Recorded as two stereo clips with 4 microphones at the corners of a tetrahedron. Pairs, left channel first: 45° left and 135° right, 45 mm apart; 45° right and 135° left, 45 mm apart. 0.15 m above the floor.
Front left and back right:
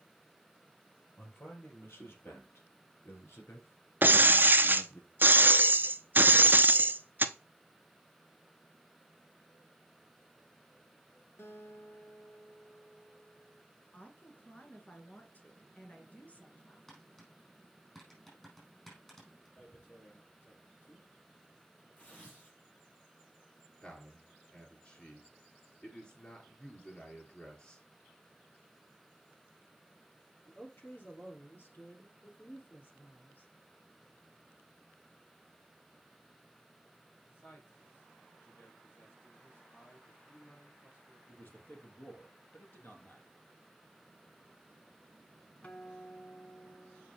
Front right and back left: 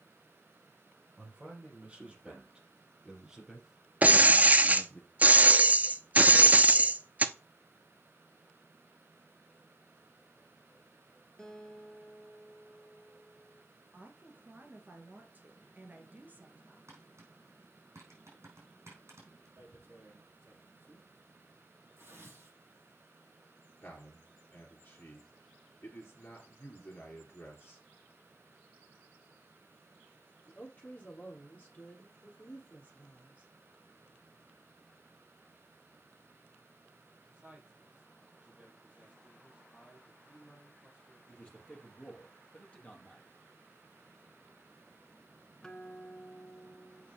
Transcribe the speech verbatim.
On finding Missus Bent, Elizabeth I can climb if I want to, and I do sometimes. Balance, added she, it is not you that I address. The oak trees alone stood with leafless boughs. It was the thick of war, but it did not matter.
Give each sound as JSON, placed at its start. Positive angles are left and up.
{"t": 1.2, "sound": "a man speaking", "azimuth_deg": 70, "distance_m": 5.5}
{"t": 4.0, "sound": "breaking glass", "azimuth_deg": -175, "distance_m": 0.7}
{"t": 11.4, "sound": "a guitar", "azimuth_deg": 25, "distance_m": 1.2}
{"t": 13.9, "sound": "a woman speaking", "azimuth_deg": 95, "distance_m": 2.0}
{"t": 16.9, "sound": "tapping", "azimuth_deg": 125, "distance_m": 4.5}
{"t": 19.6, "sound": "tearing paper", "azimuth_deg": 100, "distance_m": 5.0}
{"t": 23.8, "sound": "a man speaking", "azimuth_deg": -10, "distance_m": 2.5}
{"t": 30.5, "sound": "a woman speaking", "azimuth_deg": 10, "distance_m": 3.0}
{"t": 37.3, "sound": "a man speaking", "azimuth_deg": 80, "distance_m": 4.5}
{"t": 41.3, "sound": "a man speaking", "azimuth_deg": 15, "distance_m": 3.0}
{"t": 45.6, "sound": "a guitar", "azimuth_deg": 20, "distance_m": 1.0}